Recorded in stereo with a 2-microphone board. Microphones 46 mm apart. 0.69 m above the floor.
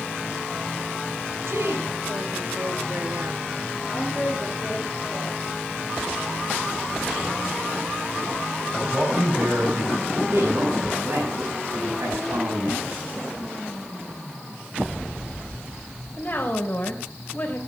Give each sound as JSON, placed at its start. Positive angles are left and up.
{"t": 1.5, "sound": "a woman speaking", "side_deg": -75, "distance_m": 3.0}
{"t": 3.9, "sound": "a woman speaking", "side_deg": 5, "distance_m": 7.5}
{"t": 8.7, "sound": "a man speaking", "side_deg": -25, "distance_m": 4.0}
{"t": 10.1, "sound": "a man speaking", "side_deg": -65, "distance_m": 5.0}
{"t": 16.2, "sound": "a woman speaking", "side_deg": 40, "distance_m": 3.5}